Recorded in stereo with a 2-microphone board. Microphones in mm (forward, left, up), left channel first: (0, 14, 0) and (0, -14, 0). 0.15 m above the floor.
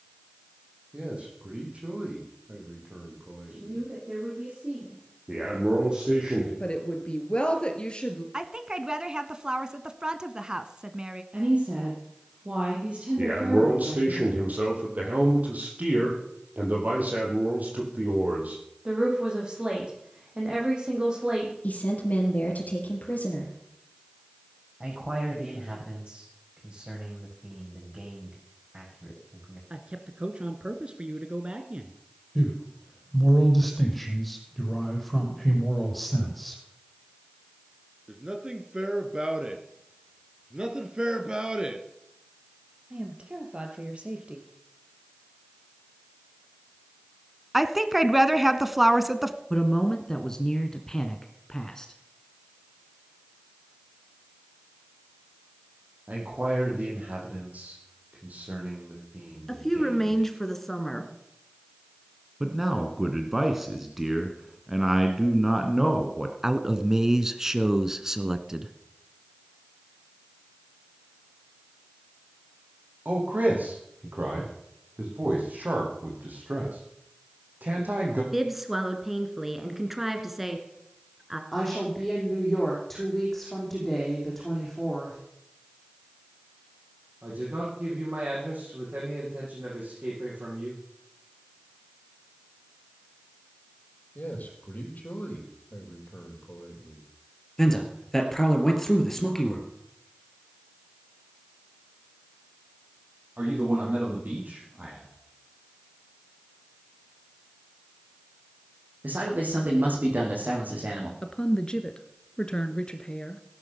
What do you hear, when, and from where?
0.9 s a man speaking: 55° right (ahead or behind), 7 m
3.5 s a woman speaking: 70° right (ahead or behind), 7 m
5.3 s a man speaking: 35° right (ahead or behind), 5 m
6.6 s a woman speaking: 35° left (ahead or behind), 3 m
8.3 s a woman speaking: 25° right (ahead or behind), 1.1 m
11.3 s a woman speaking: 50° right (ahead or behind), 4.5 m
13.2 s a man speaking: 65° right (ahead or behind), 5.5 m
18.9 s a woman speaking: 35° right (ahead or behind), 6.5 m
21.6 s a woman speaking: 65° left (ahead or behind), 4 m
24.8 s a man speaking: 35° right (ahead or behind), 7 m
29.7 s a man speaking: 40° right (ahead or behind), 1.6 m
32.4 s a man speaking: 5° left (ahead or behind), 4.5 m
38.1 s a man speaking: 30° right (ahead or behind), 1.9 m
42.9 s a woman speaking: 40° right (ahead or behind), 3.5 m
47.5 s a woman speaking: 5° right (ahead or behind), 1.1 m
49.5 s a man speaking: 20° left (ahead or behind), 1.3 m
56.1 s a man speaking: 65° right (ahead or behind), 7 m
59.5 s a woman speaking: 10° left (ahead or behind), 2 m
62.4 s a man speaking: 10° right (ahead or behind), 1.5 m
66.4 s a man speaking: 15° right (ahead or behind), 1.4 m
73.0 s a man speaking: 80° right, 6.5 m
78.3 s a woman speaking: 5° right (ahead or behind), 2 m
81.5 s a woman speaking: 5° left (ahead or behind), 5.5 m
87.2 s a man speaking: 80° right, 7.5 m
94.2 s a man speaking: 75° left (ahead or behind), 5.5 m
97.6 s a man speaking: 10° left (ahead or behind), 3 m
103.4 s a man speaking: 70° right (ahead or behind), 7 m
109.0 s a man speaking: 80° right, 6.5 m
111.2 s a woman speaking: 30° left (ahead or behind), 1.7 m